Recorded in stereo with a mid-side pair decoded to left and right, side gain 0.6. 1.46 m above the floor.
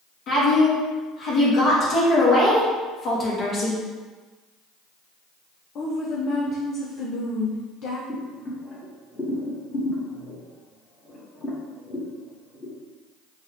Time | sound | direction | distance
0.3 | a woman speaking | 45° left | 1.3 m
5.8 | a woman speaking | 60° left | 0.8 m
8.1 | boiling | 35° left | 1.6 m